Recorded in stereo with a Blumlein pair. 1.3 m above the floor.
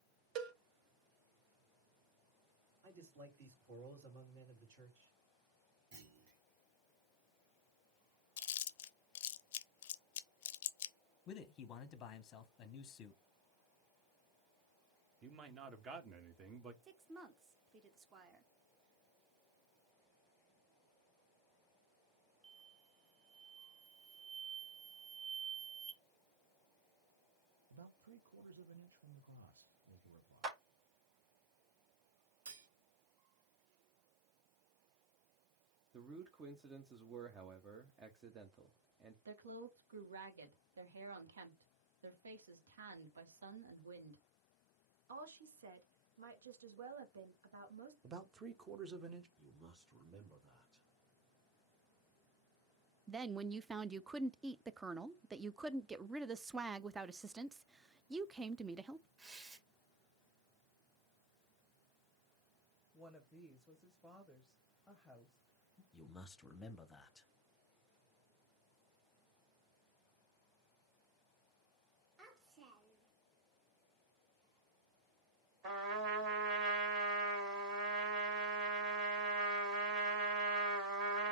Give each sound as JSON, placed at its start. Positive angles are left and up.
{"t": 0.3, "sound": "a cowbell", "azimuth_deg": -35, "distance_m": 1.0}
{"t": 2.8, "sound": "a man speaking", "azimuth_deg": -55, "distance_m": 2.5}
{"t": 5.9, "sound": "a clunk", "azimuth_deg": -60, "distance_m": 2.0}
{"t": 8.4, "sound": "chewing", "azimuth_deg": 55, "distance_m": 0.5}
{"t": 11.3, "sound": "a man speaking", "azimuth_deg": 30, "distance_m": 0.8}
{"t": 15.2, "sound": "a man speaking", "azimuth_deg": -30, "distance_m": 1.2}
{"t": 16.8, "sound": "a woman speaking", "azimuth_deg": -25, "distance_m": 1.1}
{"t": 22.4, "sound": "an explosion", "azimuth_deg": -10, "distance_m": 0.7}
{"t": 27.7, "sound": "a man speaking", "azimuth_deg": -70, "distance_m": 0.7}
{"t": 30.4, "sound": "a clap", "azimuth_deg": -35, "distance_m": 2.0}
{"t": 32.5, "sound": "cutlery clinking", "azimuth_deg": -65, "distance_m": 1.8}
{"t": 35.9, "sound": "a man speaking", "azimuth_deg": -25, "distance_m": 0.8}
{"t": 39.2, "sound": "a woman speaking", "azimuth_deg": -65, "distance_m": 1.5}
{"t": 45.1, "sound": "a woman speaking", "azimuth_deg": -65, "distance_m": 1.4}
{"t": 48.0, "sound": "a man speaking", "azimuth_deg": -25, "distance_m": 1.2}
{"t": 49.4, "sound": "a man speaking", "azimuth_deg": -15, "distance_m": 1.3}
{"t": 53.1, "sound": "a woman speaking", "azimuth_deg": -15, "distance_m": 0.5}
{"t": 59.2, "sound": "tearing paper", "azimuth_deg": -20, "distance_m": 1.7}
{"t": 62.9, "sound": "a woman speaking", "azimuth_deg": 0, "distance_m": 1.1}
{"t": 65.9, "sound": "a man speaking", "azimuth_deg": 10, "distance_m": 1.0}
{"t": 72.2, "sound": "a child speaking", "azimuth_deg": -20, "distance_m": 1.5}
{"t": 75.6, "sound": "a trumpet", "azimuth_deg": -40, "distance_m": 2.5}